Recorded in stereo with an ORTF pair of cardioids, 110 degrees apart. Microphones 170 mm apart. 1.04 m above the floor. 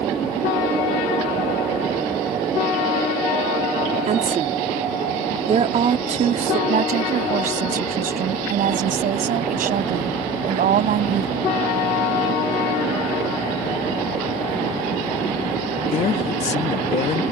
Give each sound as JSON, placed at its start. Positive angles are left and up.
{"t": 4.1, "sound": "a woman speaking", "azimuth_deg": -45}
{"t": 6.7, "sound": "a woman speaking", "azimuth_deg": -55}
{"t": 15.9, "sound": "a man speaking", "azimuth_deg": 40}